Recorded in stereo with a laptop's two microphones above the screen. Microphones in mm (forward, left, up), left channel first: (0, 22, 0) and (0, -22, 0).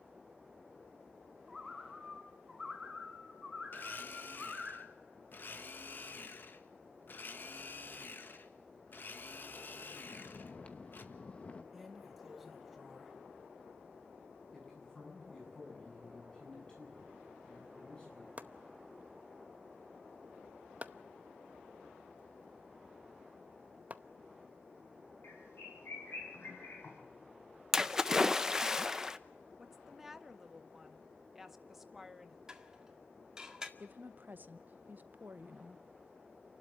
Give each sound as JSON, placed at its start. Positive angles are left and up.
{"t": 1.5, "sound": "a bird", "side_deg": -5, "distance_m": 2.5}
{"t": 3.7, "sound": "a blender", "side_deg": 55, "distance_m": 1.5}
{"t": 10.0, "sound": "snoring", "side_deg": 30, "distance_m": 0.8}
{"t": 11.7, "sound": "a drawer", "side_deg": 0, "distance_m": 3.5}
{"t": 14.5, "sound": "a man speaking", "side_deg": 25, "distance_m": 8.5}
{"t": 18.4, "sound": "chopping", "side_deg": -35, "distance_m": 0.8}
{"t": 25.2, "sound": "a bird", "side_deg": 75, "distance_m": 5.0}
{"t": 27.7, "sound": "a splash", "side_deg": -10, "distance_m": 0.8}
{"t": 29.6, "sound": "a woman speaking", "side_deg": -5, "distance_m": 1.6}
{"t": 32.5, "sound": "dishes clattering", "side_deg": -15, "distance_m": 1.7}
{"t": 33.8, "sound": "a woman speaking", "side_deg": -45, "distance_m": 0.7}